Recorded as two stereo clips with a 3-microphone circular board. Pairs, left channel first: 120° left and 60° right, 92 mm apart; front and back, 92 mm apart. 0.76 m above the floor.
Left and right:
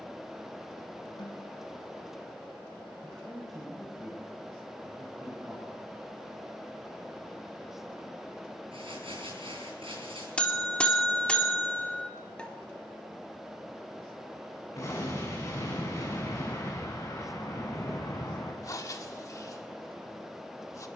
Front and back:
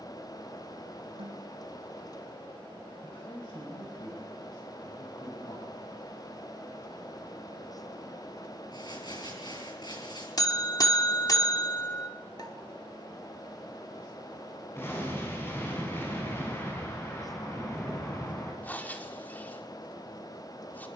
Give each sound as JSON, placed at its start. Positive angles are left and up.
{"t": 1.2, "sound": "a snare drum", "azimuth_deg": 155, "distance_m": 7.0}
{"t": 3.0, "sound": "a man speaking", "azimuth_deg": 25, "distance_m": 5.0}
{"t": 8.7, "sound": "crumpling", "azimuth_deg": -40, "distance_m": 7.5}
{"t": 10.4, "sound": "a buzzer", "azimuth_deg": 40, "distance_m": 2.0}
{"t": 12.4, "sound": "a pop", "azimuth_deg": 40, "distance_m": 2.0}
{"t": 14.8, "sound": "an explosion", "azimuth_deg": 65, "distance_m": 7.5}
{"t": 18.6, "sound": "breathing", "azimuth_deg": 70, "distance_m": 2.0}